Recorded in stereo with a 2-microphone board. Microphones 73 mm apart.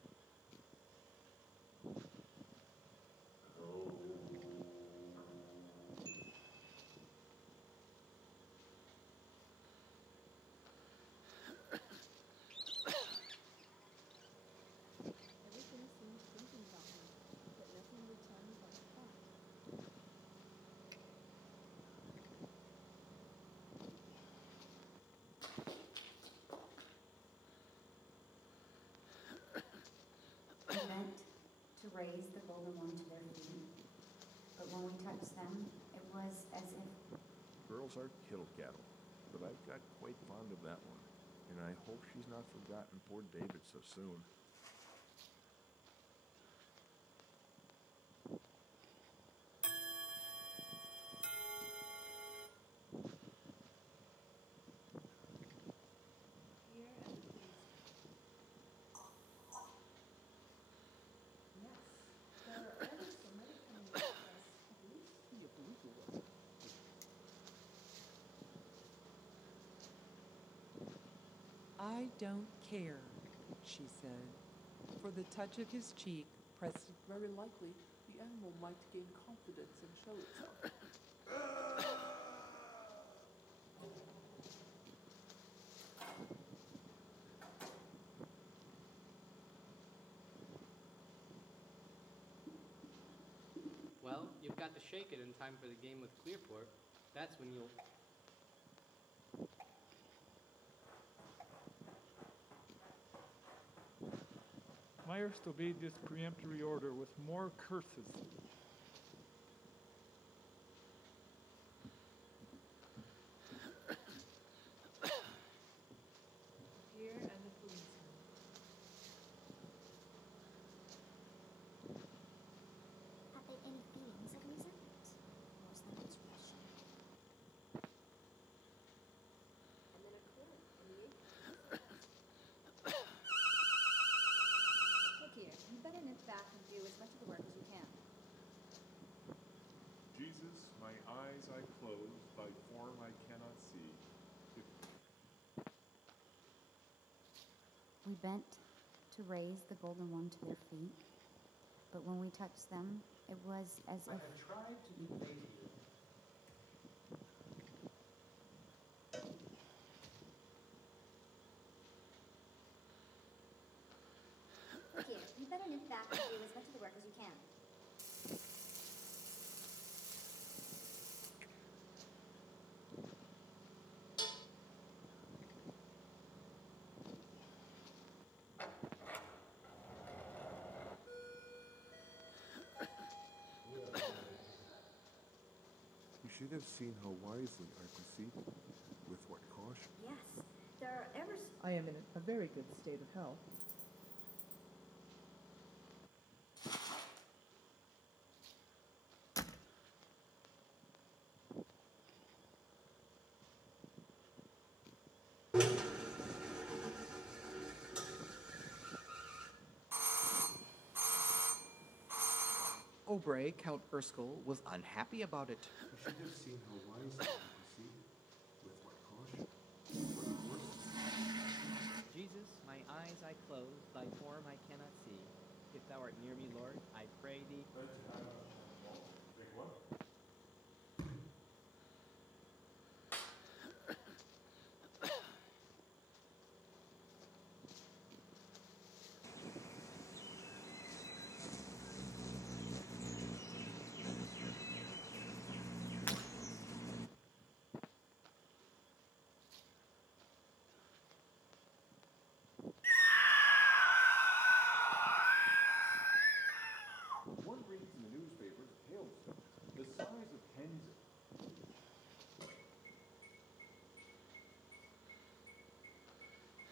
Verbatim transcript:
To raise the Voldemort to their feet, but when we touched them, it was as if... Girls are kittle cattle, but I've got quite fond of that one, and I hope she's not forgotten poor David so soon. I don't care, she said, for the touch of his cheek pressed... Very likely, the animal might gain confidence and show itself. Well, you've got to shake it in time for the game with Clearport. That's when you'll... Myers obeyed this peremptory order with more curses. Here and the policeman. Have they any feelings of resentment? Was the next question. And then a clue from the You better nip back and do as much of the work as you can. Jesus, my eyes I close, thy form I cannot see. If... We bent to raise the golden one to their feet, but when we touched them, it was as I if... I have tried to convey to you. You better nip back and do as much of the work as you can. You should have seen how wisely I proceeded, with what caution. Yes, there are ever... I am in a very good state of health. Obray, Count Erskine, was unhappy about it. You should have seen how wisely I proceeded, with what caution, what force. Jesus, my eyes I close, thy form I cannot see. If thou art near me, Lord, I pray thee. Take what?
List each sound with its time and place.
3.4 s singing: 75° left (ahead or behind), 8 m
6.0 s a chime: 60° right (ahead or behind), 2.5 m
12.5 s a bird: 10° left (ahead or behind), 0.5 m
15.4 s a woman speaking: 55° right (ahead or behind), 1.2 m
20.9 s a finger snap: 65° right (ahead or behind), 1.3 m
25.4 s running footsteps: 70° left (ahead or behind), 5.5 m; by 26.9 s 60° left (ahead or behind), 5 m
30.7 s a woman speaking: 45° left (ahead or behind), 5 m
37.7 s a man speaking: centre (ahead or behind), 0.6 m
44.5 s crumpling: 50° left (ahead or behind), 2 m
49.6 s a bell: 15° right (ahead or behind), 0.8 m
56.5 s a woman speaking: 5° left (ahead or behind), 7.5 m
58.9 s knocking: 35° left (ahead or behind), 6 m
61.5 s a woman speaking: 30° left (ahead or behind), 4 m
65.3 s a man speaking: 60° right (ahead or behind), 0.8 m
67.0 s cutlery clinking: 45° left (ahead or behind), 1.5 m
71.8 s a woman speaking: 5° right (ahead or behind), 0.6 m
77.1 s a woman speaking: 35° left (ahead or behind), 1.5 m
81.3 s a shout: 70° left (ahead or behind), 3 m
83.8 s cutlery clinking: 70° left (ahead or behind), 4 m
85.8 s a microwave: 15° left (ahead or behind), 5 m
92.5 s boiling: 30° left (ahead or behind), 4 m
94.0 s a man speaking: 10° right (ahead or behind), 1.8 m
97.8 s a pop: 45° right (ahead or behind), 4 m
100.8 s running footsteps: 35° left (ahead or behind), 9 m; by 106.0 s 45° left (ahead or behind), 5.5 m
105.0 s a man speaking: 15° left (ahead or behind), 0.5 m
111.7 s footsteps: 10° right (ahead or behind), 0.9 m; by 116.7 s 10° left (ahead or behind), 5 m
116.8 s a woman speaking: 15° right (ahead or behind), 3 m
123.3 s a woman speaking: 55° left (ahead or behind), 1.3 m
129.9 s a woman speaking: 70° left (ahead or behind), 3 m
133.2 s an alarm: 40° left (ahead or behind), 2.5 m
135.2 s a woman speaking: 45° right (ahead or behind), 1.8 m
140.1 s a man speaking: 35° left (ahead or behind), 1.8 m
144.8 s crushing: 60° left (ahead or behind), 1.6 m
148.1 s a woman speaking: 60° right (ahead or behind), 0.7 m
154.1 s a man speaking: 80° left, 7.5 m
156.5 s a gunshot: 35° left (ahead or behind), 5 m
159.1 s a cowbell: centre (ahead or behind), 0.9 m
164.9 s a woman speaking: 40° left (ahead or behind), 2.5 m
168.0 s frying: 50° right (ahead or behind), 2.5 m
171.4 s a finger snap: 30° right (ahead or behind), 2.5 m
174.2 s dishes clattering: 80° left, 1.0 m
178.6 s a sliding door: 25° left (ahead or behind), 1.5 m
181.1 s a doorbell: 50° left (ahead or behind), 6.5 m
186.2 s a man speaking: 30° right (ahead or behind), 0.6 m
190.0 s a woman speaking: 20° left (ahead or behind), 3 m
191.6 s a woman speaking: 55° right (ahead or behind), 0.6 m
193.5 s a dropped coin: 70° right (ahead or behind), 1.8 m
196.6 s crumpling: 65° left (ahead or behind), 2 m
199.4 s a door slam: 50° left (ahead or behind), 0.6 m
205.5 s a drill: 15° right (ahead or behind), 3.5 m
209.9 s a doorbell: 30° right (ahead or behind), 1.0 m
213.1 s a man speaking: 15° right (ahead or behind), 0.6 m
215.9 s a man speaking: 5° left (ahead or behind), 5.5 m
219.9 s a toilet flushing: 75° right (ahead or behind), 0.9 m
222.1 s a man speaking: 15° right (ahead or behind), 0.6 m
227.8 s hammering: 85° left, 7 m
233.1 s a snare drum: 30° left (ahead or behind), 3 m
239.2 s a bird: 45° left (ahead or behind), 0.8 m
246.1 s breaking glass: 25° left (ahead or behind), 3.5 m
252.8 s a scream: 30° left (ahead or behind), 1.1 m
257.4 s a man speaking: 45° left (ahead or behind), 1.7 m
260.0 s a cowbell: 10° right (ahead or behind), 1.2 m
262.4 s an alarm: 85° left, 7.5 m